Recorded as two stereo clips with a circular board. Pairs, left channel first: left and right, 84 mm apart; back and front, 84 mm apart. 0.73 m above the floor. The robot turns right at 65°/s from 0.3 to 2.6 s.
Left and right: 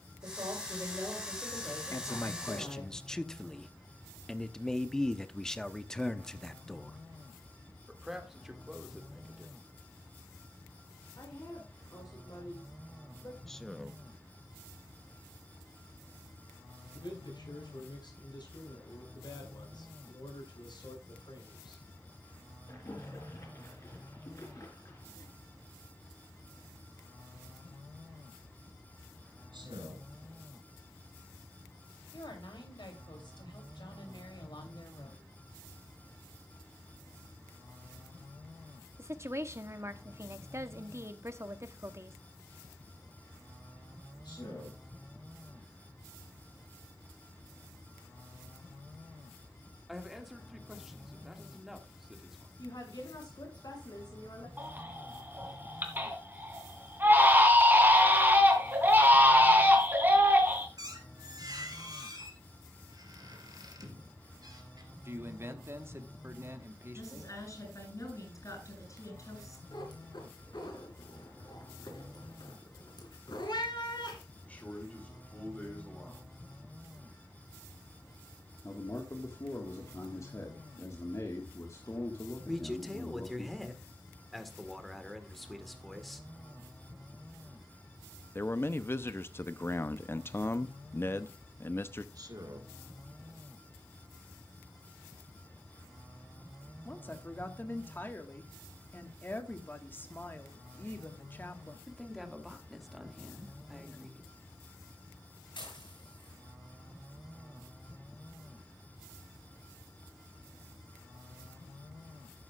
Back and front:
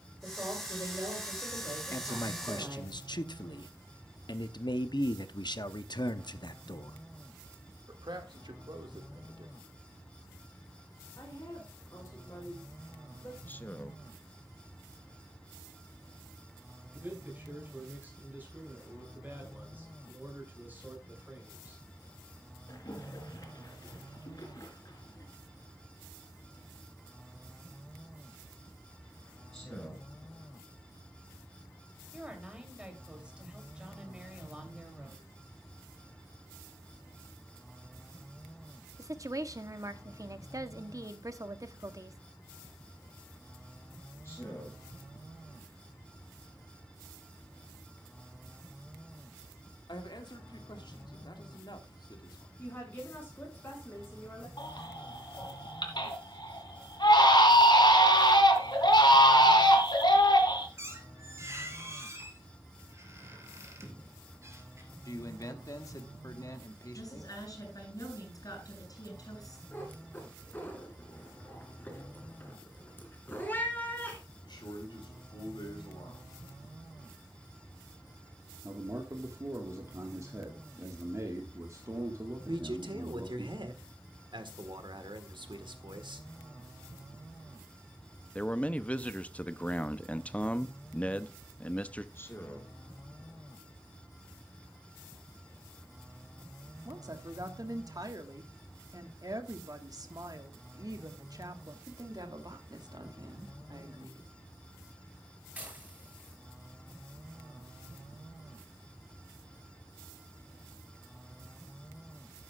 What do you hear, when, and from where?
0.2 s a woman speaking: 70° right, 3 m; by 2.9 s 80° left, 3 m
1.9 s a man speaking: 130° left, 0.8 m; by 7.0 s 175° left, 0.8 m
7.9 s a man speaking: 5° right, 2 m
11.2 s a woman speaking: 130° left, 3 m
13.5 s a man speaking: 170° left, 0.8 m
16.9 s a man speaking: 70° left, 6.5 m
22.7 s a splash: 140° left, 4.5 m
29.5 s a man speaking: 100° right, 5.5 m
32.1 s a woman speaking: 75° left, 3 m
39.0 s a woman speaking: 40° right, 1.0 m
44.2 s a man speaking: 120° left, 7 m
49.9 s a man speaking: 175° right, 1.9 m
52.6 s a woman speaking: 120° left, 7 m
54.6 s a baby crying: 155° right, 2.5 m
60.8 s a squeak: 55° right, 2.5 m
65.0 s a man speaking: 140° right, 1.3 m
67.0 s a woman speaking: 140° left, 8 m
69.7 s a cat meowing: 115° left, 2.5 m
74.4 s a man speaking: 160° left, 4.5 m
78.6 s a man speaking: 45° left, 1.6 m
82.5 s a man speaking: straight ahead, 1.6 m
88.3 s a man speaking: 120° left, 0.6 m
92.2 s a man speaking: 120° right, 1.6 m
96.8 s a woman speaking: 30° left, 1.5 m
101.9 s a woman speaking: straight ahead, 1.8 m
105.6 s dishes clattering: 75° left, 8.5 m